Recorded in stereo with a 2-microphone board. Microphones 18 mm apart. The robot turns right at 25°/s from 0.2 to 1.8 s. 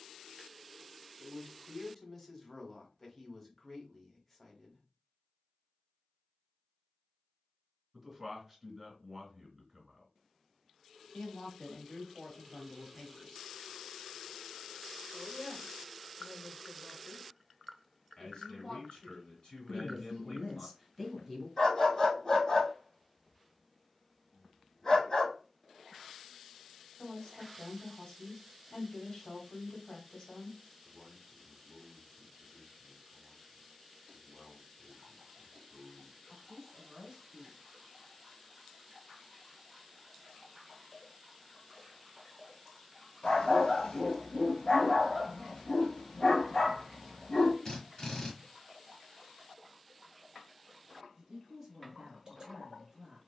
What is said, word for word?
It was clear to Missus Verloc that he was greatly excited. But the fox did not want him to come out. He unlocked it and drew forth a bundle of papers. Oh, yeah. As they reached her, the two men nimbly this, they were able to... So I stepped down to Hussey and get a shell for you to practice on. Equals were about to turn and flap.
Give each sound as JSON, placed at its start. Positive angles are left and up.
{"t": 1.2, "sound": "a man speaking", "side_deg": 25, "distance_m": 1.1}
{"t": 7.9, "sound": "a man speaking", "side_deg": -5, "distance_m": 1.9}
{"t": 11.1, "sound": "a woman speaking", "side_deg": 35, "distance_m": 1.2}
{"t": 15.1, "sound": "a woman speaking", "side_deg": 25, "distance_m": 1.6}
{"t": 18.2, "sound": "a man speaking", "side_deg": 55, "distance_m": 2.5}
{"t": 19.7, "sound": "a man speaking", "side_deg": -5, "distance_m": 1.5}
{"t": 21.6, "sound": "a dog barking", "side_deg": 25, "distance_m": 2.5}
{"t": 27.0, "sound": "a woman speaking", "side_deg": 35, "distance_m": 1.9}
{"t": 30.8, "sound": "a man speaking", "side_deg": -5, "distance_m": 1.6}
{"t": 36.3, "sound": "a woman speaking", "side_deg": -20, "distance_m": 1.9}
{"t": 43.2, "sound": "a dog barking", "side_deg": 70, "distance_m": 1.7}
{"t": 47.6, "sound": "a drill", "side_deg": 30, "distance_m": 1.5}
{"t": 51.2, "sound": "a woman speaking", "side_deg": -40, "distance_m": 1.7}